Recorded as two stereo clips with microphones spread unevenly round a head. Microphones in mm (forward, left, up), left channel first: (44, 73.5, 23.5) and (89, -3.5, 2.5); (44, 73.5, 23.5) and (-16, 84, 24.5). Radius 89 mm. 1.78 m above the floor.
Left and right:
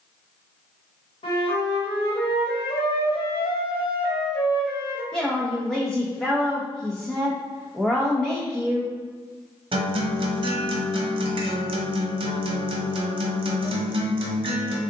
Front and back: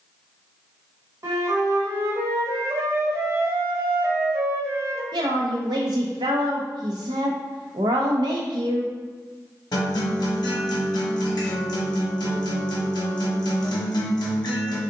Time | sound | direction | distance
1.2 | a flute | 140° left | 1.6 m
5.1 | a woman speaking | 155° right | 0.6 m
9.7 | a guitar | 40° right | 0.9 m